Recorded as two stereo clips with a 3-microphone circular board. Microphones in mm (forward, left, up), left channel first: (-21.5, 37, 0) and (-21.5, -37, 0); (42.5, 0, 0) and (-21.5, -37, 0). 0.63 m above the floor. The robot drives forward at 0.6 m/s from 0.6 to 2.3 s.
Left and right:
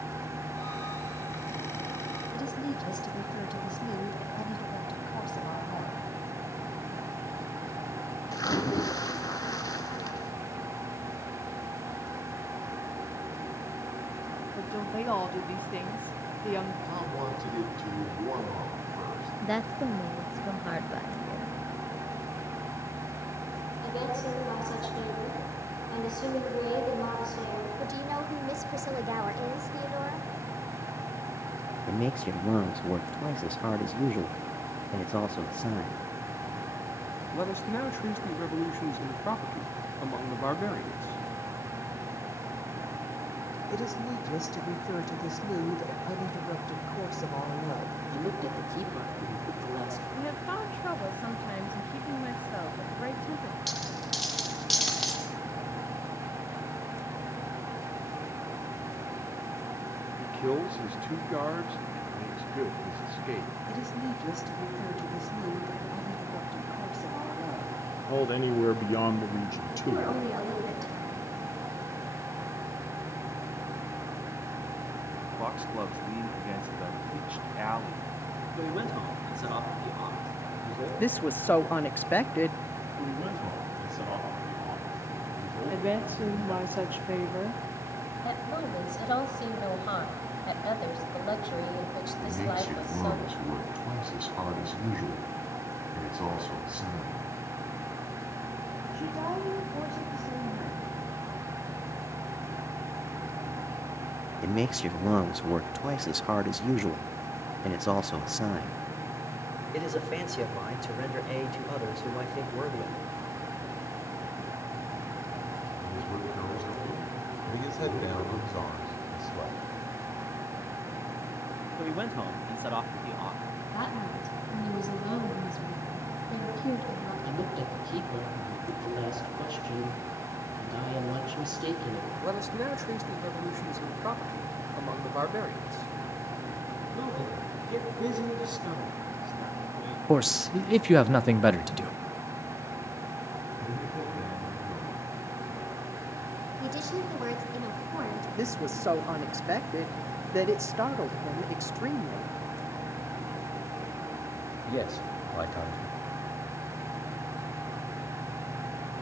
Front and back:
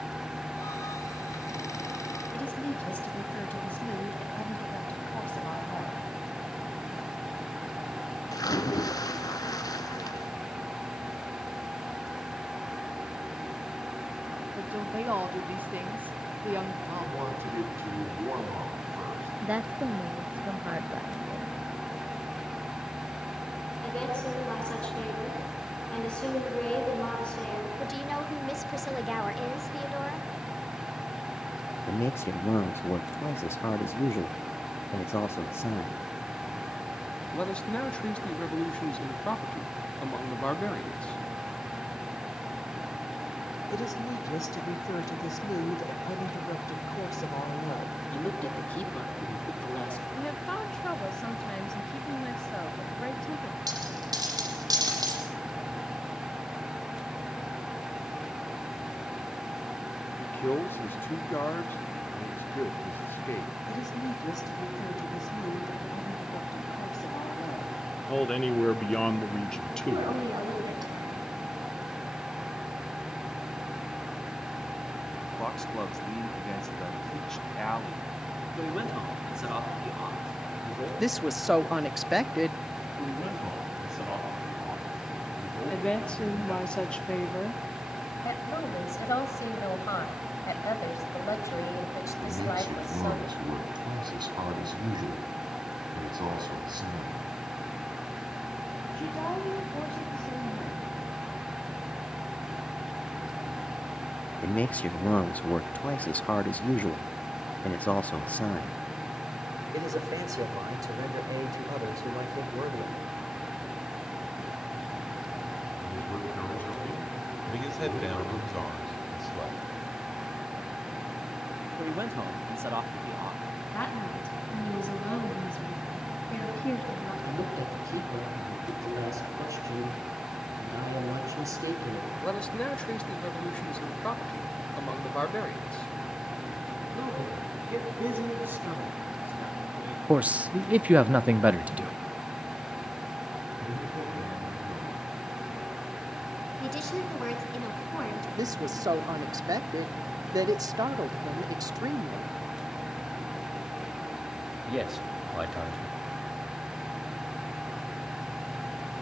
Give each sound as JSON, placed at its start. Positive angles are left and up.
{"t": 2.3, "sound": "a woman speaking", "azimuth_deg": 100, "distance_m": 4.5}
{"t": 8.3, "sound": "a splash", "azimuth_deg": 60, "distance_m": 1.4}
{"t": 14.6, "sound": "a woman speaking", "azimuth_deg": 150, "distance_m": 1.7}
{"t": 16.9, "sound": "a man speaking", "azimuth_deg": -90, "distance_m": 6.0}
{"t": 19.4, "sound": "a woman speaking", "azimuth_deg": 175, "distance_m": 0.5}
{"t": 23.8, "sound": "a woman speaking", "azimuth_deg": 105, "distance_m": 9.5}
{"t": 27.8, "sound": "a woman speaking", "azimuth_deg": -60, "distance_m": 1.9}
{"t": 31.9, "sound": "a man speaking", "azimuth_deg": 30, "distance_m": 0.6}
{"t": 37.3, "sound": "a man speaking", "azimuth_deg": 90, "distance_m": 1.3}
{"t": 43.7, "sound": "a woman speaking", "azimuth_deg": 65, "distance_m": 2.5}
{"t": 48.1, "sound": "a woman speaking", "azimuth_deg": -45, "distance_m": 6.0}
{"t": 50.1, "sound": "a woman speaking", "azimuth_deg": 95, "distance_m": 0.7}
{"t": 53.7, "sound": "a dropped coin", "azimuth_deg": 180, "distance_m": 6.0}
{"t": 60.2, "sound": "a man speaking", "azimuth_deg": -25, "distance_m": 1.1}
{"t": 63.7, "sound": "a woman speaking", "azimuth_deg": -15, "distance_m": 3.0}
{"t": 68.1, "sound": "a man speaking", "azimuth_deg": 110, "distance_m": 1.0}
{"t": 69.9, "sound": "a woman speaking", "azimuth_deg": -125, "distance_m": 6.5}
{"t": 75.4, "sound": "a man speaking", "azimuth_deg": -45, "distance_m": 1.2}
{"t": 78.6, "sound": "a man speaking", "azimuth_deg": -70, "distance_m": 7.0}
{"t": 81.0, "sound": "a woman speaking", "azimuth_deg": 125, "distance_m": 0.6}
{"t": 83.0, "sound": "a man speaking", "azimuth_deg": -70, "distance_m": 4.0}
{"t": 85.7, "sound": "a woman speaking", "azimuth_deg": -40, "distance_m": 1.3}
{"t": 88.2, "sound": "a woman speaking", "azimuth_deg": 75, "distance_m": 4.0}
{"t": 92.2, "sound": "a man speaking", "azimuth_deg": -165, "distance_m": 5.0}
{"t": 98.9, "sound": "a woman speaking", "azimuth_deg": -45, "distance_m": 3.0}
{"t": 104.4, "sound": "a man speaking", "azimuth_deg": -15, "distance_m": 0.8}
{"t": 109.7, "sound": "a man speaking", "azimuth_deg": 180, "distance_m": 3.0}
{"t": 115.7, "sound": "a man speaking", "azimuth_deg": 100, "distance_m": 7.0}
{"t": 117.5, "sound": "a man speaking", "azimuth_deg": 120, "distance_m": 3.0}
{"t": 121.8, "sound": "a man speaking", "azimuth_deg": -130, "distance_m": 0.7}
{"t": 123.7, "sound": "a woman speaking", "azimuth_deg": 105, "distance_m": 6.0}
{"t": 127.2, "sound": "a woman speaking", "azimuth_deg": -105, "distance_m": 8.0}
{"t": 132.2, "sound": "a man speaking", "azimuth_deg": -45, "distance_m": 2.5}
{"t": 136.9, "sound": "a man speaking", "azimuth_deg": -85, "distance_m": 6.0}
{"t": 140.1, "sound": "a man speaking", "azimuth_deg": -165, "distance_m": 0.6}
{"t": 143.6, "sound": "a man speaking", "azimuth_deg": -165, "distance_m": 7.5}
{"t": 146.6, "sound": "a woman speaking", "azimuth_deg": -55, "distance_m": 7.0}
{"t": 148.4, "sound": "a woman speaking", "azimuth_deg": -135, "distance_m": 1.0}
{"t": 154.7, "sound": "a man speaking", "azimuth_deg": 125, "distance_m": 2.5}